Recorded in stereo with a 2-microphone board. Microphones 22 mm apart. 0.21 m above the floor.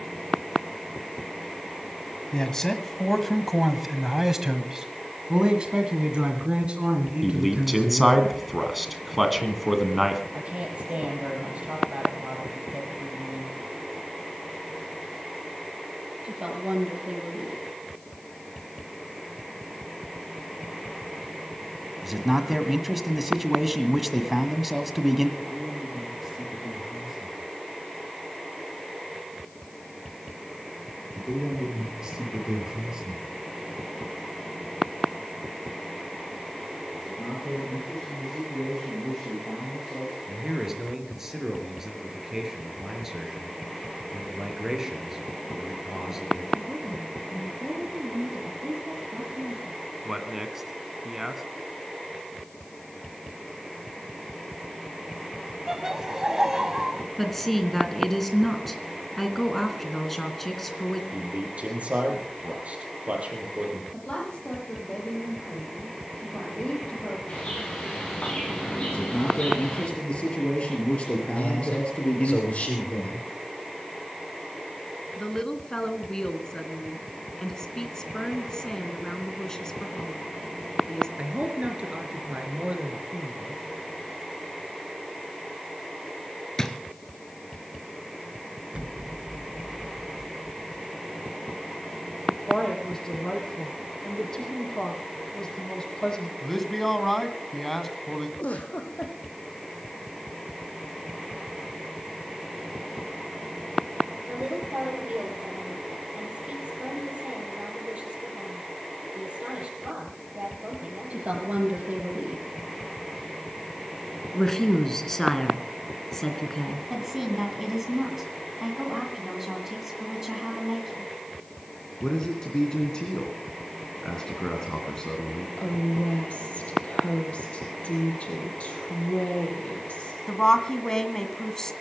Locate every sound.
2.3 s a man speaking: 30° left (ahead or behind), 1.5 m; by 8.2 s 55° right (ahead or behind), 3 m
7.2 s a man speaking: centre (ahead or behind), 2.5 m
10.3 s a woman speaking: 65° right (ahead or behind), 8 m
16.2 s a woman speaking: 40° right (ahead or behind), 6.5 m
22.0 s a man speaking: 5° right (ahead or behind), 1.6 m
25.4 s a man speaking: 15° right (ahead or behind), 6 m
31.1 s a man speaking: 30° right (ahead or behind), 5 m
36.9 s a man speaking: 10° left (ahead or behind), 9 m
40.3 s a man speaking: 15° right (ahead or behind), 4.5 m
46.5 s a woman speaking: 55° right (ahead or behind), 3.5 m
50.0 s a man speaking: 10° right (ahead or behind), 1.5 m
55.7 s laughter: 25° right (ahead or behind), 1.1 m
57.2 s a woman speaking: 10° left (ahead or behind), 2.5 m
61.1 s a man speaking: 65° right (ahead or behind), 5 m
63.9 s a woman speaking: 50° left (ahead or behind), 8.5 m
67.3 s a bird: 50° left (ahead or behind), 7 m
68.9 s a man speaking: 60° left (ahead or behind), 5 m
71.4 s a man speaking: 70° left (ahead or behind), 6 m
75.2 s a woman speaking: 30° left (ahead or behind), 2 m
81.2 s a man speaking: 55° right (ahead or behind), 3 m
86.6 s a drawer: 25° left (ahead or behind), 1.5 m
88.7 s an explosion: 65° right (ahead or behind), 2 m
92.3 s a woman speaking: 20° left (ahead or behind), 7 m
96.4 s a man speaking: 10° left (ahead or behind), 1.7 m
98.4 s a giggle: 70° left (ahead or behind), 2.5 m
104.2 s a woman speaking: 60° right (ahead or behind), 7.5 m
111.1 s a woman speaking: 75° right (ahead or behind), 6.5 m
114.3 s a woman speaking: 20° left (ahead or behind), 2 m
116.9 s a woman speaking: 15° right (ahead or behind), 2 m
122.0 s a man speaking: 30° left (ahead or behind), 2.5 m
125.6 s a woman speaking: 60° left (ahead or behind), 5.5 m
130.3 s a woman speaking: 30° left (ahead or behind), 1.7 m